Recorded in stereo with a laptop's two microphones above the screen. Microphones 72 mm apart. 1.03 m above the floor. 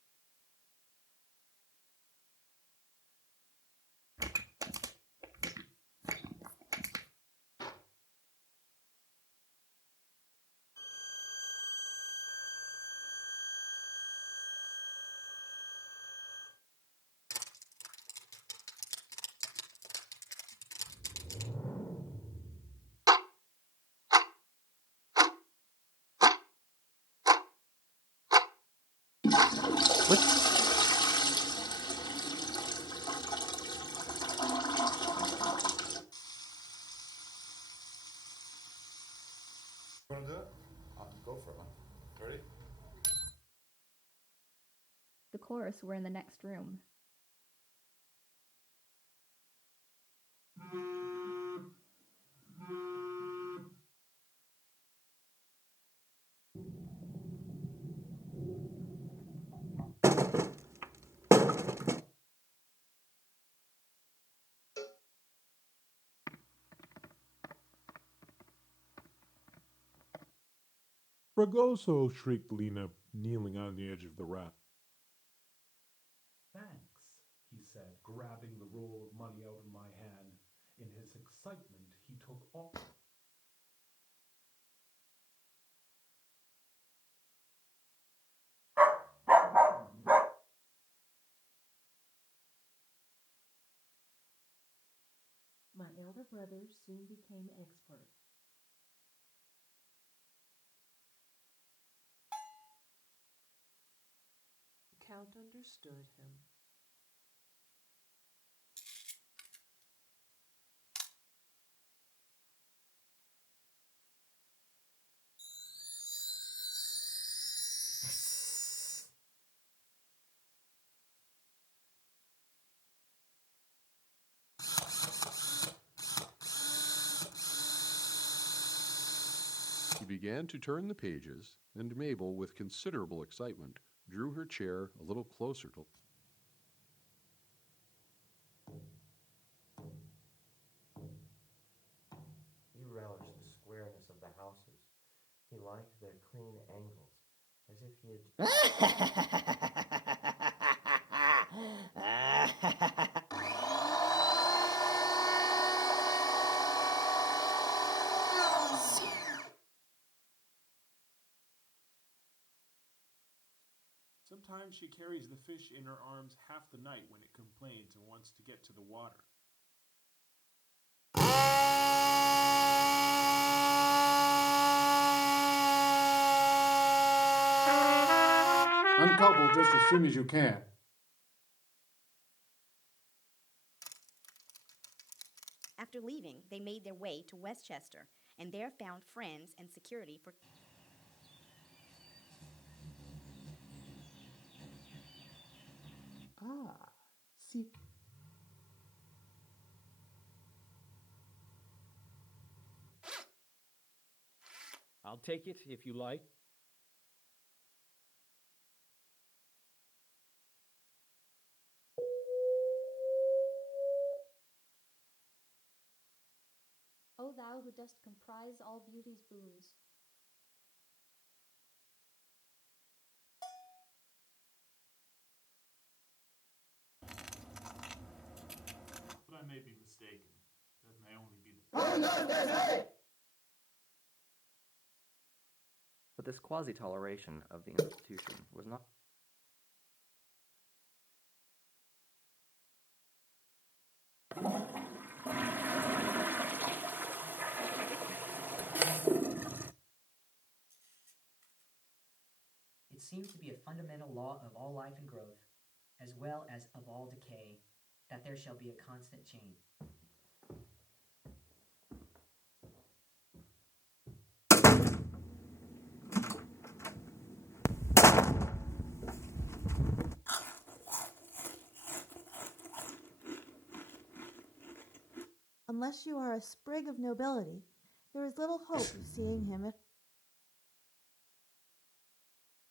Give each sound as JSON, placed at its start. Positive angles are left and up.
{"t": 4.2, "sound": "a pop", "side_deg": -55, "distance_m": 1.7}
{"t": 7.6, "sound": "a clap", "side_deg": 65, "distance_m": 3.5}
{"t": 10.8, "sound": "a violin", "side_deg": 40, "distance_m": 2.5}
{"t": 17.3, "sound": "crushing", "side_deg": 45, "distance_m": 5.5}
{"t": 20.9, "sound": "a whoosh", "side_deg": 40, "distance_m": 1.9}
{"t": 23.1, "sound": "ticking", "side_deg": -55, "distance_m": 0.6}
{"t": 29.2, "sound": "a toilet flushing", "side_deg": 85, "distance_m": 2.0}
{"t": 36.1, "sound": "frying", "side_deg": 65, "distance_m": 4.5}
{"t": 40.1, "sound": "a bicycle bell", "side_deg": -70, "distance_m": 2.5}
{"t": 45.3, "sound": "a woman speaking", "side_deg": -15, "distance_m": 0.6}
{"t": 50.6, "sound": "a phone buzzing", "side_deg": -35, "distance_m": 7.5}
{"t": 56.5, "sound": "breathing", "side_deg": -10, "distance_m": 4.0}
{"t": 60.0, "sound": "a thud", "side_deg": -40, "distance_m": 0.9}
{"t": 64.8, "sound": "a cowbell", "side_deg": 50, "distance_m": 0.8}
{"t": 66.3, "sound": "typing on a keyboard", "side_deg": 50, "distance_m": 0.7}
{"t": 71.4, "sound": "a man speaking", "side_deg": 0, "distance_m": 0.6}
{"t": 76.5, "sound": "a man speaking", "side_deg": -15, "distance_m": 4.0}
{"t": 82.7, "sound": "a drawer", "side_deg": 55, "distance_m": 0.9}
{"t": 88.8, "sound": "a dog barking", "side_deg": -20, "distance_m": 2.0}
{"t": 95.7, "sound": "a woman speaking", "side_deg": 75, "distance_m": 2.0}
{"t": 102.3, "sound": "a bell", "side_deg": -15, "distance_m": 3.5}
{"t": 104.9, "sound": "a woman speaking", "side_deg": -50, "distance_m": 2.5}
{"t": 108.8, "sound": "a camera shutter", "side_deg": 10, "distance_m": 3.5}
{"t": 115.4, "sound": "a chime", "side_deg": 60, "distance_m": 5.0}
{"t": 118.0, "sound": "a hiss", "side_deg": -35, "distance_m": 4.0}
{"t": 124.6, "sound": "a drill", "side_deg": 55, "distance_m": 6.0}
{"t": 130.0, "sound": "a man speaking", "side_deg": 5, "distance_m": 0.7}
{"t": 135.9, "sound": "tapping", "side_deg": 70, "distance_m": 4.0}
{"t": 142.7, "sound": "a man speaking", "side_deg": 30, "distance_m": 5.5}
{"t": 148.4, "sound": "laughter", "side_deg": -75, "distance_m": 0.9}
{"t": 153.3, "sound": "a blender", "side_deg": 60, "distance_m": 2.5}
{"t": 158.7, "sound": "whispering", "side_deg": -70, "distance_m": 0.5}
{"t": 164.3, "sound": "a man speaking", "side_deg": -85, "distance_m": 1.8}
{"t": 171.1, "sound": "a drill", "side_deg": 0, "distance_m": 2.5}
{"t": 177.7, "sound": "a trumpet", "side_deg": 35, "distance_m": 1.9}
{"t": 179.0, "sound": "a man speaking", "side_deg": 75, "distance_m": 2.5}
{"t": 183.8, "sound": "crushing", "side_deg": 55, "distance_m": 1.9}
{"t": 185.8, "sound": "a woman speaking", "side_deg": 0, "distance_m": 1.0}
{"t": 190.4, "sound": "a bird", "side_deg": 10, "distance_m": 3.5}
{"t": 196.4, "sound": "a woman speaking", "side_deg": 70, "distance_m": 1.4}
{"t": 197.7, "sound": "a microwave", "side_deg": 20, "distance_m": 6.5}
{"t": 203.0, "sound": "keys jangling", "side_deg": -10, "distance_m": 1.5}
{"t": 205.0, "sound": "a man speaking", "side_deg": 20, "distance_m": 1.1}
{"t": 212.0, "sound": "an alarm", "side_deg": 20, "distance_m": 6.0}
{"t": 217.2, "sound": "a woman speaking", "side_deg": 70, "distance_m": 2.0}
{"t": 223.4, "sound": "a bell", "side_deg": 65, "distance_m": 1.8}
{"t": 227.0, "sound": "cutlery clinking", "side_deg": -5, "distance_m": 1.0}
{"t": 229.3, "sound": "a man speaking", "side_deg": -5, "distance_m": 8.0}
{"t": 231.7, "sound": "a shout", "side_deg": 55, "distance_m": 1.3}
{"t": 236.2, "sound": "a man speaking", "side_deg": -25, "distance_m": 0.7}
{"t": 237.8, "sound": "a splash", "side_deg": 65, "distance_m": 1.4}
{"t": 244.3, "sound": "a toilet flushing", "side_deg": -25, "distance_m": 0.5}
{"t": 250.7, "sound": "a camera shutter", "side_deg": -35, "distance_m": 6.5}
{"t": 252.9, "sound": "a man speaking", "side_deg": -10, "distance_m": 8.5}
{"t": 259.8, "sound": "footsteps", "side_deg": -10, "distance_m": 3.5}
{"t": 264.5, "sound": "a door slam", "side_deg": 40, "distance_m": 0.9}
{"t": 270.3, "sound": "chewing", "side_deg": 30, "distance_m": 1.9}
{"t": 275.7, "sound": "a woman speaking", "side_deg": 55, "distance_m": 1.3}
{"t": 278.7, "sound": "breathing", "side_deg": 65, "distance_m": 3.0}